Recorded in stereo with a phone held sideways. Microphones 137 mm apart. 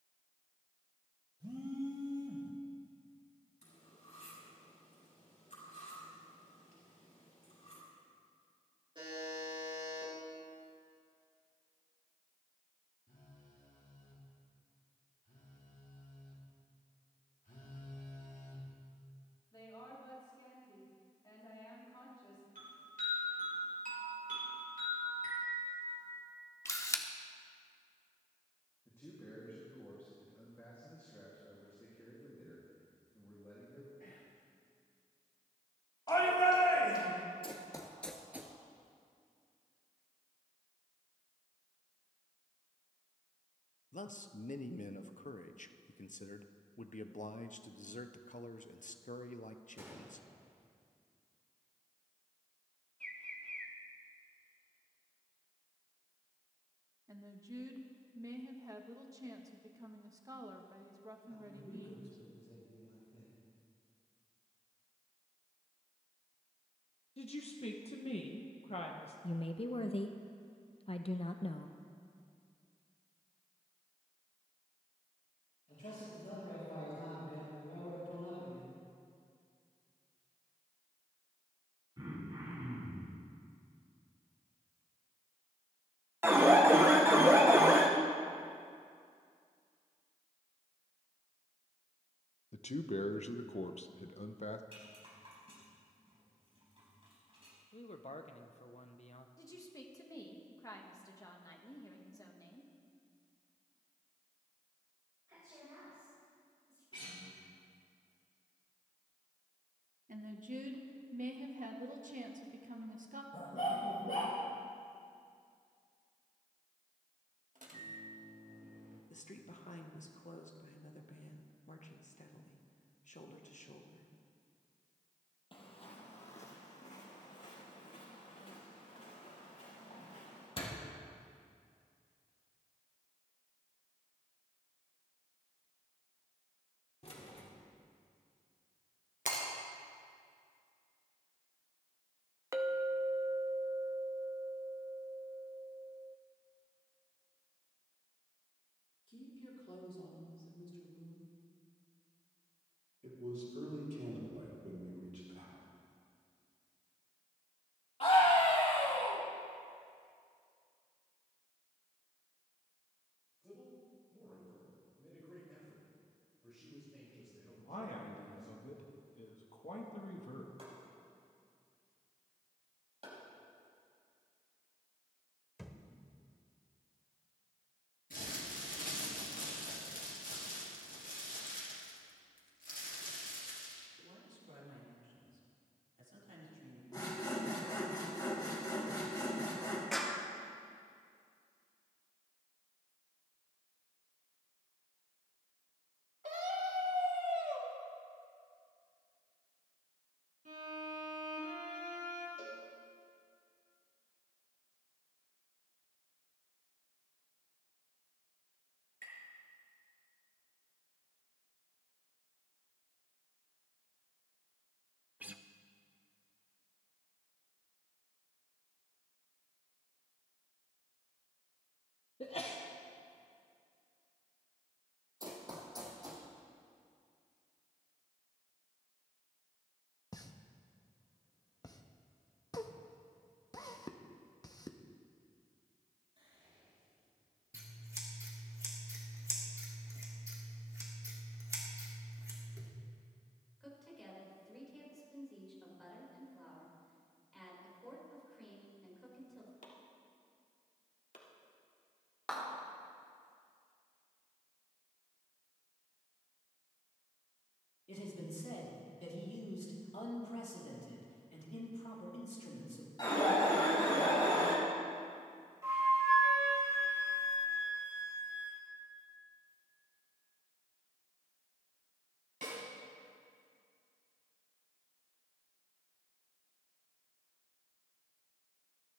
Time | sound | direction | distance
1.4 | a phone buzzing | 30° right (ahead or behind) | 2 m
3.6 | cutlery clinking | 65° left (ahead or behind) | 6 m
8.9 | a buzzer | 35° right (ahead or behind) | 5 m
13.1 | a phone buzzing | 70° left (ahead or behind) | 2 m
19.5 | a woman speaking | 30° left (ahead or behind) | 2.5 m
22.6 | a chime | 75° right (ahead or behind) | 5 m
26.6 | a camera shutter | 20° left (ahead or behind) | 0.9 m
28.9 | a man speaking | 20° left (ahead or behind) | 2.5 m
34.0 | whispering | 80° left | 1.2 m
36.1 | a shout | 30° left (ahead or behind) | 3.5 m
37.4 | running footsteps | 40° left (ahead or behind) | 1.6 m
43.9 | a man speaking | 65° left (ahead or behind) | 0.6 m
49.8 | a gunshot | 15° right (ahead or behind) | 1.3 m
53.0 | a bird | 10° left (ahead or behind) | 1.6 m
57.1 | a woman speaking | 25° right (ahead or behind) | 1.2 m
61.3 | a man speaking | 50° left (ahead or behind) | 5 m
67.2 | a woman speaking | 50° left (ahead or behind) | 0.8 m
69.2 | a woman speaking | 45° left (ahead or behind) | 0.6 m
75.7 | a man speaking | 75° left (ahead or behind) | 5 m
82.0 | throat clearing | 30° right (ahead or behind) | 4 m
86.2 | an alarm | 15° right (ahead or behind) | 1.6 m
92.5 | a man speaking | 55° left (ahead or behind) | 0.7 m
94.7 | a rattle | 45° right (ahead or behind) | 4.5 m
97.7 | a man speaking | 55° left (ahead or behind) | 0.9 m
99.4 | a woman speaking | 25° left (ahead or behind) | 1.6 m
105.3 | a woman speaking | 25° right (ahead or behind) | 5.5 m
106.9 | a guitar | 35° left (ahead or behind) | 5.5 m
110.1 | a woman speaking | 70° right (ahead or behind) | 1.2 m
113.3 | a dog barking | 80° left | 5.5 m
117.5 | a microwave | 70° right (ahead or behind) | 1.8 m
119.1 | a woman speaking | 65° left (ahead or behind) | 1.3 m
125.5 | footsteps | 40° left (ahead or behind) | 1.8 m
130.6 | a door slam | 40° left (ahead or behind) | 1.7 m
137.0 | keys jangling | 50° left (ahead or behind) | 2 m
139.2 | breaking glass | 65° left (ahead or behind) | 3 m
142.5 | a clink | 20° right (ahead or behind) | 0.8 m
149.1 | a woman speaking | 40° left (ahead or behind) | 3.5 m
153.0 | a man speaking | 65° right (ahead or behind) | 3 m
158.0 | a scream | 50° left (ahead or behind) | 4 m
163.4 | a man speaking | 5° right (ahead or behind) | 6 m
167.6 | a man speaking | 60° left (ahead or behind) | 1.4 m
170.6 | chopping | 50° right (ahead or behind) | 5 m
175.6 | a thud | centre (ahead or behind) | 1.5 m
178.1 | crumpling | 80° left | 2.5 m
184.0 | a man speaking | 85° right | 4.5 m
186.9 | sawing | 30° left (ahead or behind) | 2 m
189.9 | a clap | centre (ahead or behind) | 1.9 m
196.2 | a scream | 60° right (ahead or behind) | 2.5 m
200.4 | a violin | 70° right (ahead or behind) | 4 m
202.4 | a cowbell | 80° left | 3.5 m
209.0 | tapping | 75° right (ahead or behind) | 5 m
215.2 | a guitar | 10° right (ahead or behind) | 0.6 m
222.2 | a sneeze | 50° left (ahead or behind) | 1.0 m
225.2 | running footsteps | 25° right (ahead or behind) | 2.5 m
230.1 | a pop | 25° left (ahead or behind) | 0.8 m
236.2 | whispering | 40° right (ahead or behind) | 3.5 m
237.5 | scissors | 20° right (ahead or behind) | 2.5 m
243.6 | a woman speaking | centre (ahead or behind) | 5 m
249.6 | chopping | 70° left (ahead or behind) | 2.0 m
252.3 | a clap | 5° left (ahead or behind) | 3.5 m
257.9 | a man speaking | 55° left (ahead or behind) | 3.5 m
263.0 | an alarm | 30° left (ahead or behind) | 6.5 m
265.6 | a flute | 20° right (ahead or behind) | 3.5 m
272.4 | a snare drum | 70° right (ahead or behind) | 4.5 m